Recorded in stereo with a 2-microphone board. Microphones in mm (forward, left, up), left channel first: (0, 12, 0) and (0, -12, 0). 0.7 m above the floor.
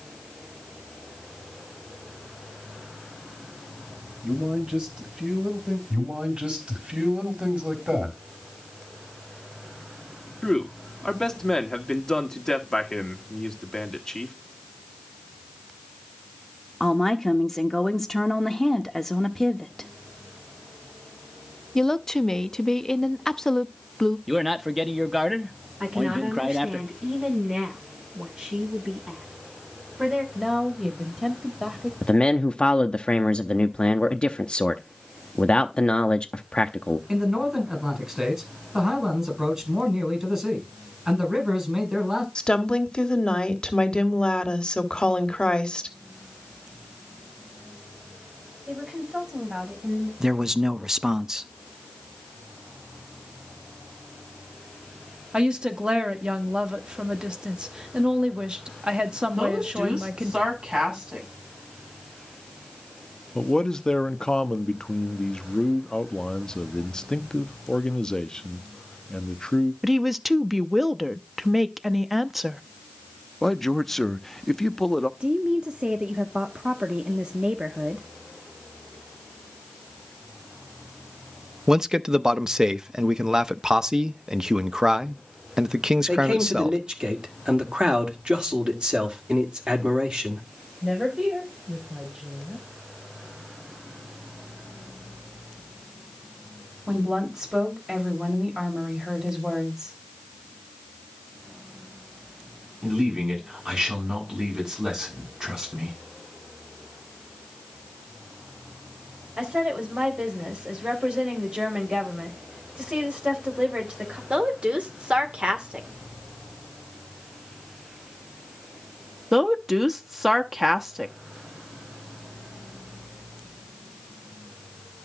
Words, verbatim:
You mind just a few little things? You mind just a few little things like that? True. Our best men have been done to death by him, mused the bandit chief. All my comings and goings turn on the hand as on a pivot. You look to me to be in an absolute blue... You are not forgetting your garter? I cannot understand after. even now what she would be at. For there now we have been tempted back... But the men who followed the framers of the new plan were a different sort, without the knowledge of practical... In the northern Atlantic states, the highlands approached more nearly to the sea, and the rivers made their last... Stumbling through the night to my dim lattice, so calling Christ... They were consulting about it and... There was no response. I used to glare at young Lovett from a distance and only wished I had some way of showing my contempt. Sarcastic. But what is there in common between these rude outlines of instinctive organization and the true... But he was too bewildered to make any answer. By George, sir, if you pull it up... Do you mean to say that you have bought property in this neighborhood? Once get to the bottom safe, and we can laugh at Posse and hue and cry, and at the King's they Crown itself. They came to the Lich Gate, and the crowd jostled itself in its admiration. Never fear, replied Julia. When Blunt spoke, everyone in the armory heard his words. In leaving it, I shall not leave its lesson, trust me. I said it was my business, as representing the German government, to see the stuff delivered to the... Co so deuced sarcastic. So deuced sarcastic.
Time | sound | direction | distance
4.2 | a man speaking | 45° right (ahead or behind) | 4.5 m
5.9 | a man speaking | 65° right (ahead or behind) | 4 m
10.4 | a man speaking | 25° left (ahead or behind) | 1.6 m
16.8 | a woman speaking | centre (ahead or behind) | 1.0 m
21.8 | a woman speaking | 15° left (ahead or behind) | 0.5 m
24.3 | a man speaking | 15° right (ahead or behind) | 0.8 m
25.8 | a woman speaking | 50° right (ahead or behind) | 9.5 m
30.4 | a woman speaking | 20° right (ahead or behind) | 1.3 m
32.0 | a man speaking | 45° left (ahead or behind) | 0.6 m
37.1 | a man speaking | 25° right (ahead or behind) | 5.5 m
42.4 | a woman speaking | 45° left (ahead or behind) | 1.6 m
48.7 | a woman speaking | 45° right (ahead or behind) | 5.5 m
50.2 | a man speaking | 30° right (ahead or behind) | 0.7 m
55.3 | a woman speaking | 50° right (ahead or behind) | 1.5 m
59.4 | a woman speaking | 50° right (ahead or behind) | 6.5 m
63.4 | a man speaking | 30° left (ahead or behind) | 0.8 m
69.8 | a woman speaking | 15° right (ahead or behind) | 0.6 m
73.4 | a man speaking | 5° left (ahead or behind) | 0.5 m
75.2 | a woman speaking | 60° right (ahead or behind) | 1.0 m
81.7 | a man speaking | 35° right (ahead or behind) | 0.7 m
86.1 | a man speaking | 55° right (ahead or behind) | 2 m
90.8 | a woman speaking | 50° right (ahead or behind) | 3.5 m
96.9 | a woman speaking | 30° right (ahead or behind) | 4.5 m
102.8 | a man speaking | 40° right (ahead or behind) | 7 m
109.4 | a woman speaking | 60° right (ahead or behind) | 3.5 m
114.3 | a woman speaking | 65° right (ahead or behind) | 2 m
119.3 | a woman speaking | 25° right (ahead or behind) | 0.7 m